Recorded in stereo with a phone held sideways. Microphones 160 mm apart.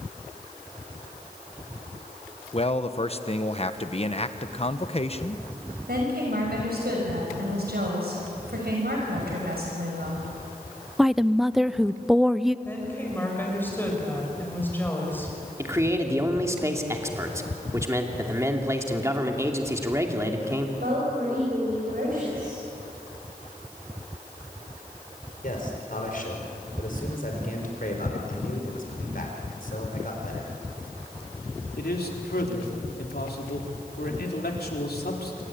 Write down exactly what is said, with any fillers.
Well, the first thing will have to be an act of convocation. Then King Mark understood that and was jealous, for King Mark loved her massively well. Why, the mother who bore you... Then King Mark understood that and was jealous. It created the only space experts, which meant that the men placed in government agencies to regulate it came... Both were equally ferocious. Yes, I thought I should, but as soon as I began to pray about it, I knew it was coming back, and so I got better. It is further impossible for an intellectual substance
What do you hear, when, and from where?
2.5 s a man speaking: 40° left (ahead or behind), 1.2 m
5.9 s a woman speaking: 75° right (ahead or behind), 6 m
11.0 s a woman speaking: centre (ahead or behind), 0.5 m
12.7 s a woman speaking: 10° left (ahead or behind), 6 m
15.6 s a man speaking: 20° right (ahead or behind), 2.5 m
20.8 s a woman speaking: 65° right (ahead or behind), 6.5 m
25.4 s a man speaking: 60° left (ahead or behind), 4.5 m
31.8 s a man speaking: 80° left, 4 m